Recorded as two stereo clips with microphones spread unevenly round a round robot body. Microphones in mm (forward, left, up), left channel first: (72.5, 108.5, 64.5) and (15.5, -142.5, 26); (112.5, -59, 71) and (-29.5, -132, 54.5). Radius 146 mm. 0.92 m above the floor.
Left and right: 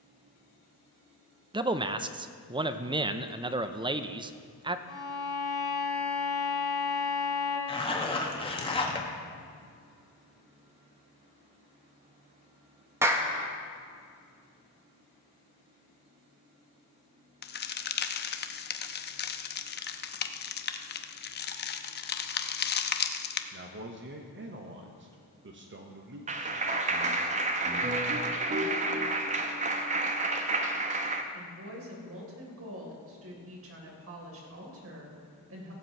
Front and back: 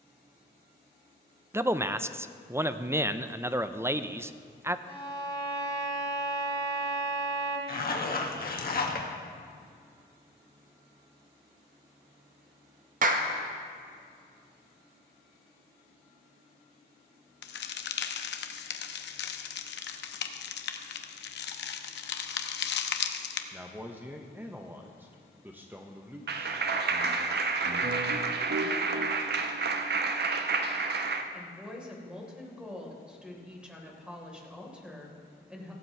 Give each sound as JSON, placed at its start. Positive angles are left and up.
{"t": 1.5, "sound": "a man speaking", "azimuth_deg": -115, "distance_m": 0.6}
{"t": 4.9, "sound": "a violin", "azimuth_deg": -25, "distance_m": 3.0}
{"t": 7.7, "sound": "a zipper", "azimuth_deg": 5, "distance_m": 1.7}
{"t": 13.0, "sound": "a clap", "azimuth_deg": 180, "distance_m": 1.0}
{"t": 17.4, "sound": "a crack", "azimuth_deg": 25, "distance_m": 0.8}
{"t": 23.5, "sound": "a man speaking", "azimuth_deg": -80, "distance_m": 1.2}
{"t": 26.3, "sound": "a clap", "azimuth_deg": -165, "distance_m": 0.7}
{"t": 31.3, "sound": "a woman speaking", "azimuth_deg": -70, "distance_m": 3.5}